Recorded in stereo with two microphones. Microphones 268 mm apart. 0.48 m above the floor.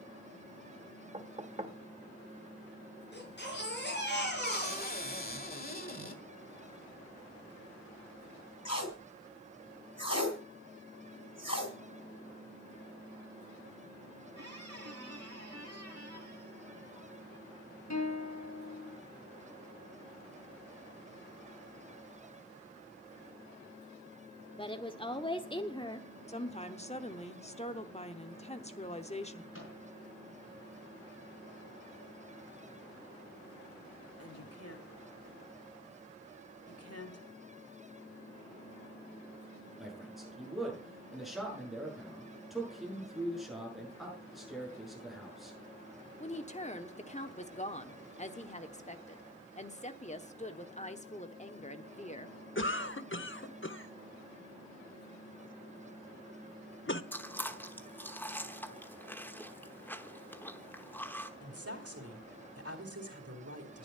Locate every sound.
1.1 s knocking: 25° right (ahead or behind), 1.2 m
3.1 s a baby crying: 40° left (ahead or behind), 5 m
4.4 s a cupboard door: 35° left (ahead or behind), 1.4 m
8.7 s tape being pulled: 75° left (ahead or behind), 3.5 m
14.3 s a squeak: 60° right (ahead or behind), 2.5 m
17.9 s a guitar: 85° left, 3 m
24.6 s a woman speaking: 20° left (ahead or behind), 1.1 m
26.3 s a woman speaking: 25° left (ahead or behind), 0.9 m
29.5 s a microwave: 55° left (ahead or behind), 5 m
34.2 s a woman speaking: 65° left (ahead or behind), 2 m
39.8 s a man speaking: centre (ahead or behind), 7 m
46.2 s a woman speaking: 25° left (ahead or behind), 1.0 m
52.5 s a cough: 45° left (ahead or behind), 1.0 m
57.1 s chewing: 5° left (ahead or behind), 1.0 m
61.4 s a woman speaking: 60° right (ahead or behind), 3 m